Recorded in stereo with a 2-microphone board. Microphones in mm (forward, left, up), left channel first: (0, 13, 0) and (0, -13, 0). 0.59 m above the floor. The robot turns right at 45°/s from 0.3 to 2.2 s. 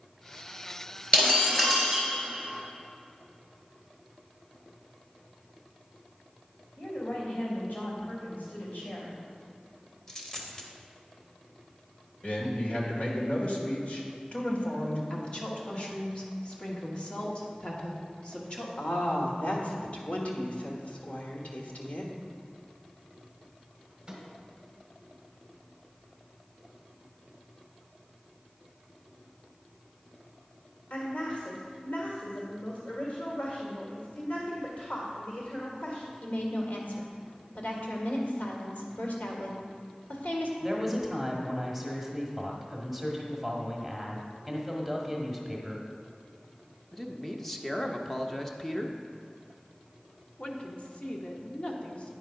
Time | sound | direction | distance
1.1 | breaking glass | 145° left | 2.5 m
6.8 | a woman speaking | 70° left (ahead or behind) | 3 m
10.1 | a dropped coin | 20° left (ahead or behind) | 1.1 m
12.2 | a man speaking | 50° left (ahead or behind) | 2.0 m
15.1 | a woman speaking | 40° left (ahead or behind) | 1.5 m
18.8 | a woman speaking | 55° left (ahead or behind) | 1.4 m
24.1 | a microwave | 20° right (ahead or behind) | 1.7 m
30.9 | a woman speaking | 65° left (ahead or behind) | 1.5 m
36.2 | a woman speaking | 65° left (ahead or behind) | 1.8 m
40.6 | a woman speaking | centre (ahead or behind) | 1.4 m
46.9 | a man speaking | 10° left (ahead or behind) | 0.7 m
50.4 | a woman speaking | 45° left (ahead or behind) | 1.0 m